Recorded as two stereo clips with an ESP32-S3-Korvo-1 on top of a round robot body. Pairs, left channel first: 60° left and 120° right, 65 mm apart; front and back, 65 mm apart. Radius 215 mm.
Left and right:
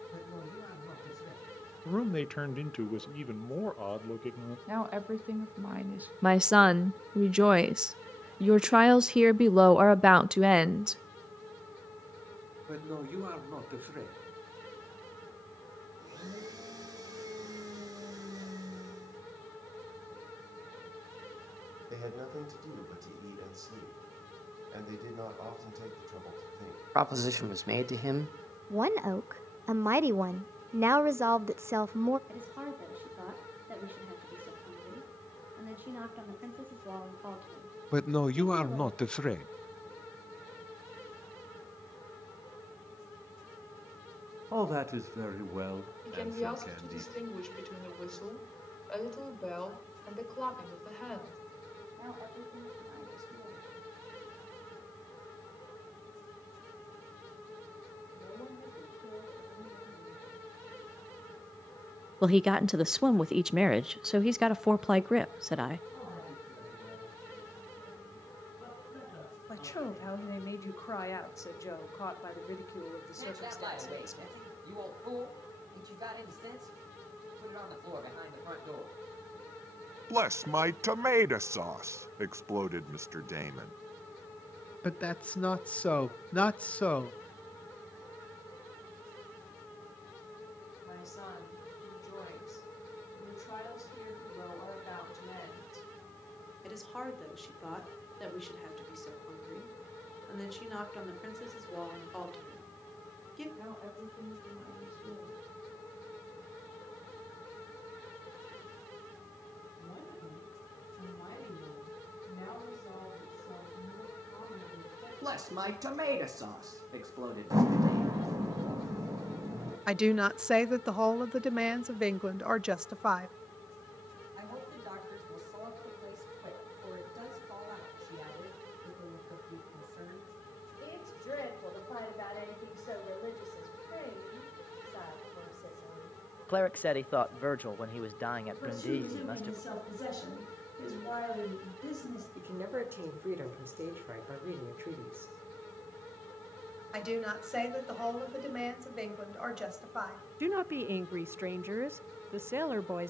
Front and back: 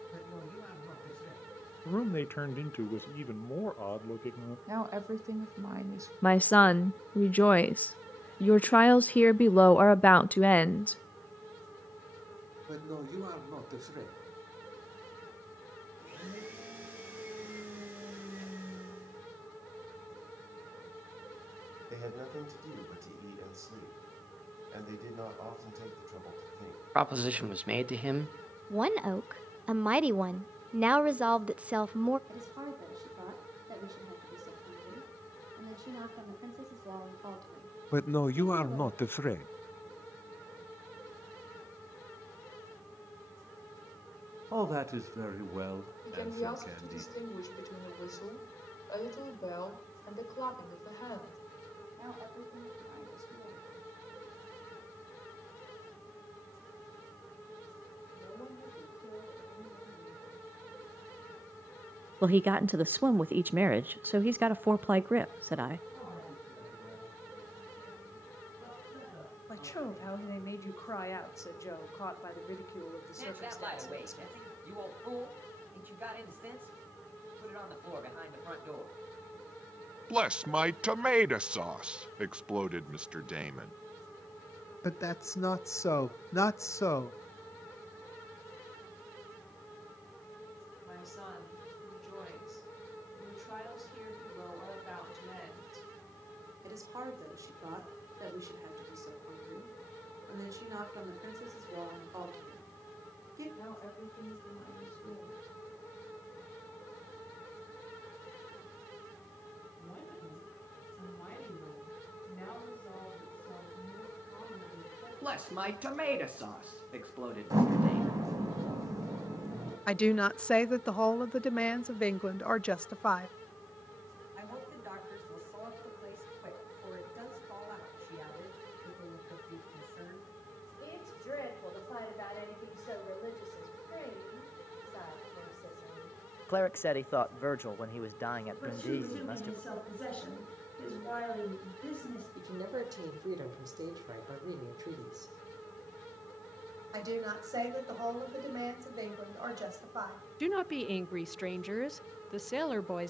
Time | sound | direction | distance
0.1 | a man speaking | 75° left | 7 m
1.9 | a man speaking | 15° right | 1.0 m
4.7 | a woman speaking | 175° right | 1.4 m
6.2 | a woman speaking | 50° right | 0.5 m
12.7 | a man speaking | straight behind | 2.5 m
16.0 | a blender | 120° right | 5.5 m
21.9 | a man speaking | 140° right | 5 m
26.9 | a man speaking | 115° right | 1.0 m
28.7 | a woman speaking | 115° right | 0.6 m
32.3 | a woman speaking | straight behind | 2.5 m
37.9 | a man speaking | 5° right | 0.5 m
44.5 | a man speaking | 150° right | 1.4 m
46.0 | a woman speaking | 20° right | 4.5 m
52.0 | a woman speaking | 145° right | 6 m
58.1 | a woman speaking | 45° left | 3.5 m
62.2 | a woman speaking | 165° left | 0.6 m
65.9 | a man speaking | 130° left | 10 m
69.5 | a woman speaking | 35° left | 2.5 m
73.2 | a man speaking | 120° right | 5.5 m
80.1 | a man speaking | 110° right | 0.6 m
84.8 | a man speaking | straight ahead | 0.7 m
90.8 | a woman speaking | 90° left | 7 m
96.6 | a woman speaking | 150° left | 2.5 m
103.6 | a woman speaking | 50° right | 4 m
109.8 | a woman speaking | 70° left | 9 m
115.2 | a man speaking | 115° right | 2.5 m
117.5 | a door slam | 150° right | 3.5 m
119.9 | a woman speaking | 55° right | 0.5 m
124.3 | a woman speaking | 125° right | 7.5 m
130.8 | a woman speaking | 45° left | 4 m
136.5 | a man speaking | 15° left | 0.6 m
138.6 | a woman speaking | 75° left | 10 m
142.3 | a man speaking | 175° right | 2.5 m
146.9 | a woman speaking | 160° left | 4 m
150.4 | a woman speaking | 85° right | 0.7 m